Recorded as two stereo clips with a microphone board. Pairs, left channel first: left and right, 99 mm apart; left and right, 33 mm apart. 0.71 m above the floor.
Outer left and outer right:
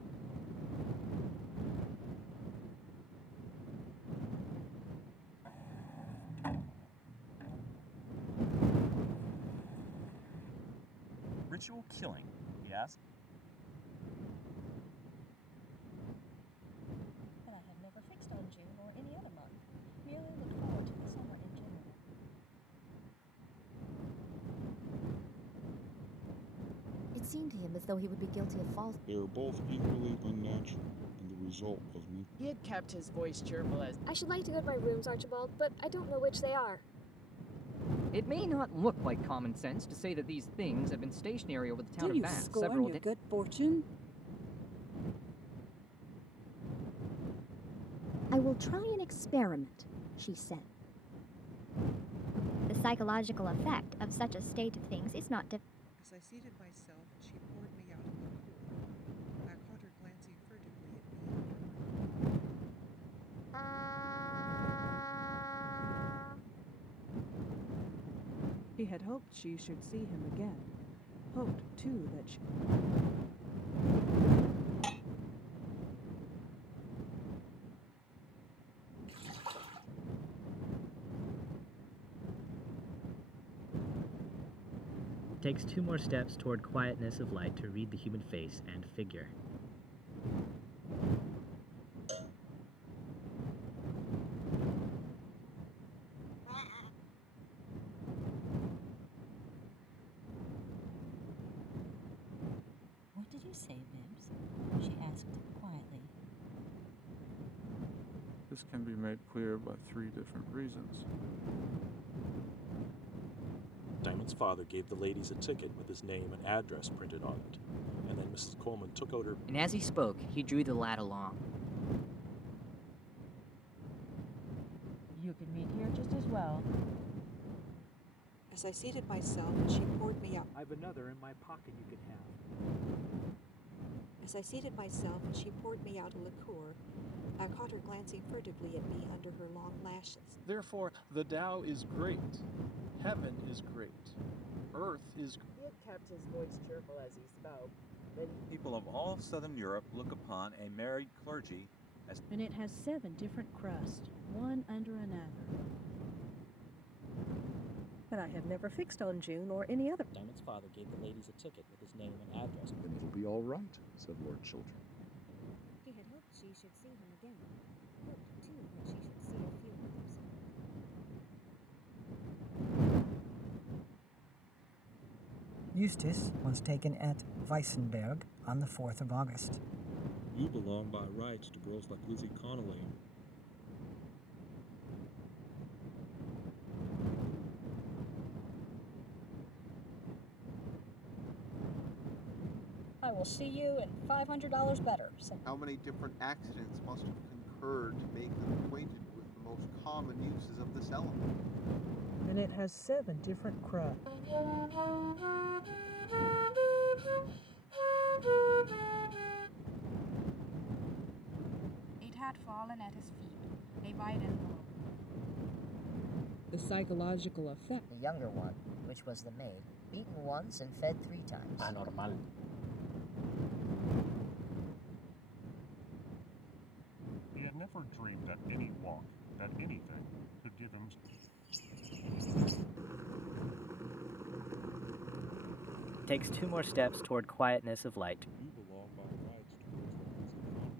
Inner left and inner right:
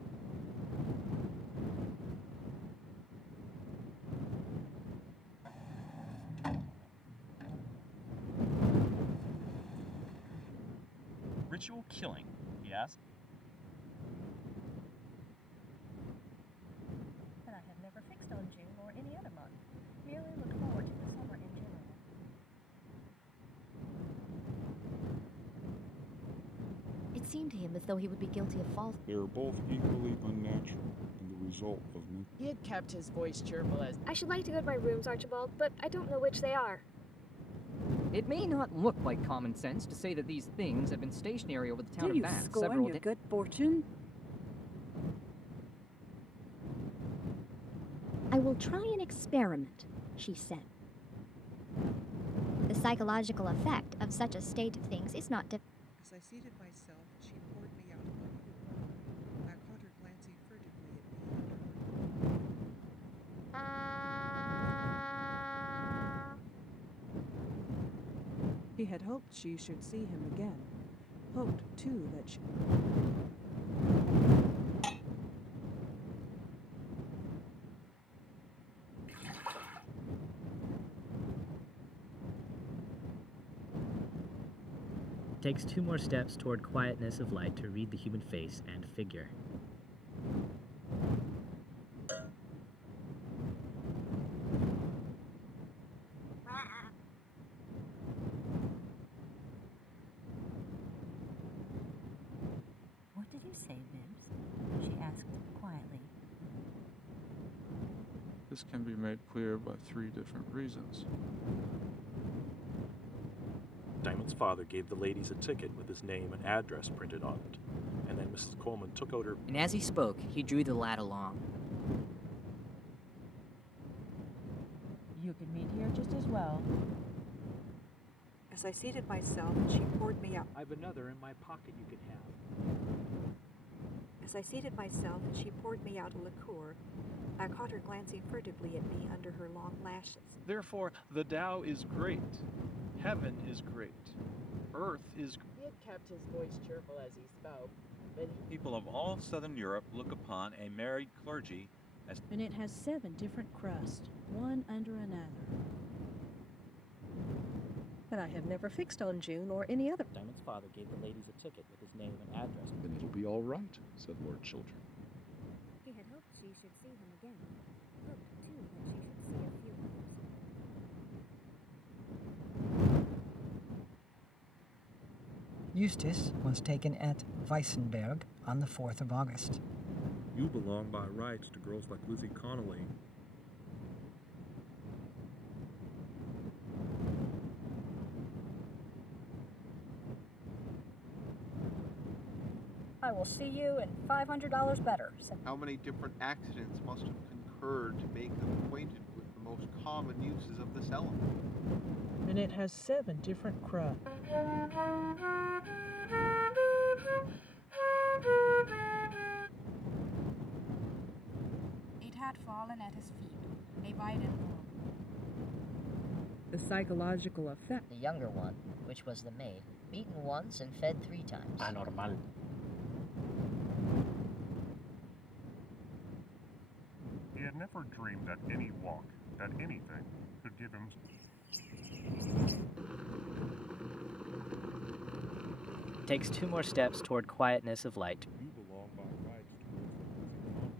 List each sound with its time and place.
5.5 s a sliding door: 20° left (ahead or behind)
11.5 s a man speaking: 30° right (ahead or behind)
17.5 s a woman speaking: 65° left (ahead or behind)
27.1 s a woman speaking: 30° right (ahead or behind)
29.1 s a man speaking: 80° right
32.4 s a woman speaking: centre (ahead or behind)
34.1 s a woman speaking: 45° left (ahead or behind)
38.1 s a man speaking: 5° right (ahead or behind)
42.0 s a woman speaking: 60° right (ahead or behind)
48.3 s a woman speaking: 35° left (ahead or behind)
52.7 s a woman speaking: 15° left (ahead or behind)
56.0 s a woman speaking: 5° left (ahead or behind)
63.5 s a trumpet: 30° left (ahead or behind)
68.8 s a woman speaking: 15° left (ahead or behind)
74.8 s dishes clattering: 5° left (ahead or behind)
79.1 s a splash: 60° right (ahead or behind)
85.4 s a man speaking: 5° right (ahead or behind)
92.1 s a cowbell: 75° right (ahead or behind)
96.5 s a cat meowing: 70° left (ahead or behind)
103.2 s a woman speaking: 75° right (ahead or behind)
108.5 s a man speaking: 20° right (ahead or behind)
114.0 s a man speaking: 60° left (ahead or behind)
119.5 s a man speaking: 10° left (ahead or behind)
125.2 s a woman speaking: 5° right (ahead or behind)
128.5 s a woman speaking: 65° left (ahead or behind)
130.5 s a man speaking: 25° left (ahead or behind)
134.2 s a woman speaking: 70° left (ahead or behind)
140.5 s a man speaking: 40° right (ahead or behind)
145.6 s a woman speaking: 30° left (ahead or behind)
148.5 s a man speaking: 35° left (ahead or behind)
152.3 s a woman speaking: 10° right (ahead or behind)
158.1 s a woman speaking: 20° right (ahead or behind)
160.1 s a man speaking: 60° left (ahead or behind)
162.8 s a man speaking: 30° left (ahead or behind)
165.8 s a woman speaking: 65° left (ahead or behind)
175.7 s a man speaking: 25° right (ahead or behind)
180.3 s a man speaking: 85° left
193.0 s a woman speaking: 80° left
195.4 s a man speaking: 35° left (ahead or behind)
202.3 s a woman speaking: 25° left (ahead or behind)
204.1 s a flute: 55° right (ahead or behind)
212.0 s a woman speaking: 10° right (ahead or behind)
216.5 s a woman speaking: 65° left (ahead or behind)
217.9 s a man speaking: 30° left (ahead or behind)
221.6 s a man speaking: 40° left (ahead or behind)
227.3 s a man speaking: 70° left (ahead or behind)
231.1 s a bird: 70° right (ahead or behind)
232.8 s boiling: 30° right (ahead or behind)
236.1 s a man speaking: 20° left (ahead or behind)
238.4 s a man speaking: 65° left (ahead or behind)